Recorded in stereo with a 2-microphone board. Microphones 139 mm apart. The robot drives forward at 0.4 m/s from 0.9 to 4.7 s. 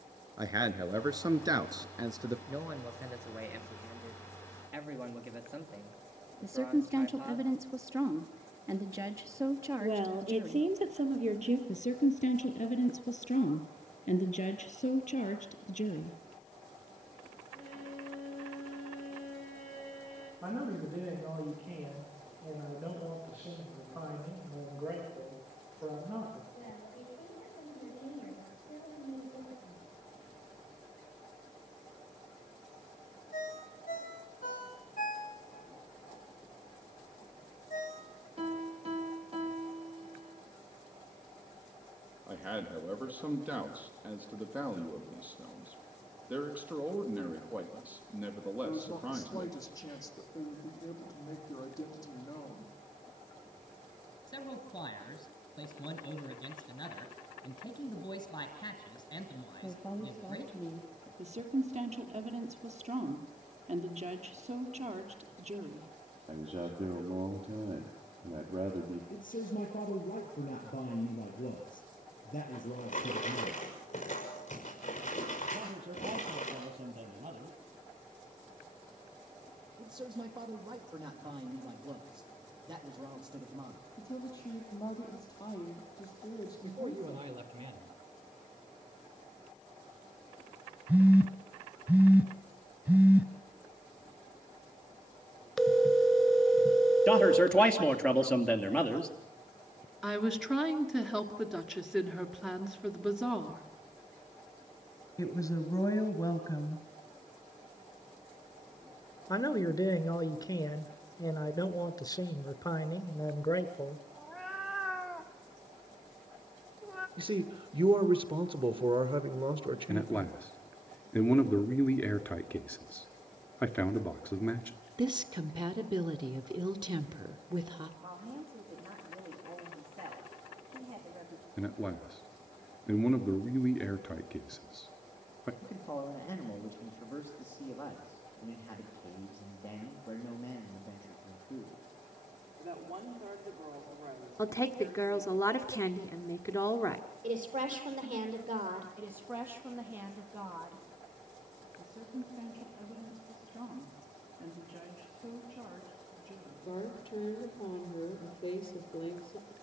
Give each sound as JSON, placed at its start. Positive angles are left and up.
{"t": 0.4, "sound": "a man speaking", "side_deg": -30, "distance_m": 1.3}
{"t": 2.5, "sound": "a man speaking", "side_deg": -20, "distance_m": 1.8}
{"t": 6.4, "sound": "a woman speaking", "side_deg": -20, "distance_m": 1.6}
{"t": 9.8, "sound": "a woman speaking", "side_deg": -55, "distance_m": 2.0}
{"t": 11.7, "sound": "a woman speaking", "side_deg": 60, "distance_m": 2.5}
{"t": 17.5, "sound": "a violin", "side_deg": 5, "distance_m": 8.0}
{"t": 20.4, "sound": "a man speaking", "side_deg": -10, "distance_m": 9.0}
{"t": 26.5, "sound": "a woman speaking", "side_deg": 60, "distance_m": 8.0}
{"t": 33.3, "sound": "a ringtone", "side_deg": 70, "distance_m": 4.0}
{"t": 38.4, "sound": "a piano", "side_deg": -45, "distance_m": 5.0}
{"t": 42.3, "sound": "a man speaking", "side_deg": -10, "distance_m": 3.0}
{"t": 48.6, "sound": "a woman speaking", "side_deg": 25, "distance_m": 4.5}
{"t": 54.3, "sound": "a man speaking", "side_deg": 30, "distance_m": 1.9}
{"t": 59.6, "sound": "a woman speaking", "side_deg": 5, "distance_m": 3.0}
{"t": 61.2, "sound": "a woman speaking", "side_deg": -55, "distance_m": 2.5}
{"t": 66.3, "sound": "a man speaking", "side_deg": -50, "distance_m": 3.5}
{"t": 69.1, "sound": "a man speaking", "side_deg": 75, "distance_m": 5.0}
{"t": 72.5, "sound": "a drawer", "side_deg": 55, "distance_m": 6.0}
{"t": 75.5, "sound": "a man speaking", "side_deg": -60, "distance_m": 2.5}
{"t": 79.8, "sound": "a man speaking", "side_deg": -35, "distance_m": 3.5}
{"t": 84.0, "sound": "a woman speaking", "side_deg": 25, "distance_m": 3.0}
{"t": 86.6, "sound": "a man speaking", "side_deg": -45, "distance_m": 2.5}
{"t": 90.9, "sound": "a phone buzzing", "side_deg": -15, "distance_m": 1.3}
{"t": 95.6, "sound": "a phone ringing", "side_deg": 0, "distance_m": 0.9}
{"t": 97.1, "sound": "a man speaking", "side_deg": 5, "distance_m": 2.5}
{"t": 100.0, "sound": "a woman speaking", "side_deg": -5, "distance_m": 1.9}
{"t": 105.2, "sound": "a woman speaking", "side_deg": 25, "distance_m": 1.8}
{"t": 109.3, "sound": "a man speaking", "side_deg": 25, "distance_m": 1.2}
{"t": 114.2, "sound": "a cat meowing", "side_deg": 0, "distance_m": 1.7}
{"t": 117.2, "sound": "a man speaking", "side_deg": -40, "distance_m": 1.6}
{"t": 119.9, "sound": "a man speaking", "side_deg": 10, "distance_m": 1.5}
{"t": 125.0, "sound": "a woman speaking", "side_deg": -35, "distance_m": 1.4}
{"t": 128.0, "sound": "a woman speaking", "side_deg": -40, "distance_m": 7.0}
{"t": 131.6, "sound": "a man speaking", "side_deg": 0, "distance_m": 1.3}
{"t": 135.6, "sound": "a man speaking", "side_deg": 15, "distance_m": 3.5}
{"t": 142.6, "sound": "a woman speaking", "side_deg": -65, "distance_m": 6.5}
{"t": 144.4, "sound": "a woman speaking", "side_deg": 20, "distance_m": 1.4}
{"t": 147.2, "sound": "a woman speaking", "side_deg": -65, "distance_m": 4.0}
{"t": 149.0, "sound": "a woman speaking", "side_deg": -15, "distance_m": 3.5}
{"t": 151.8, "sound": "a woman speaking", "side_deg": -30, "distance_m": 8.0}
{"t": 156.6, "sound": "a woman speaking", "side_deg": 35, "distance_m": 2.5}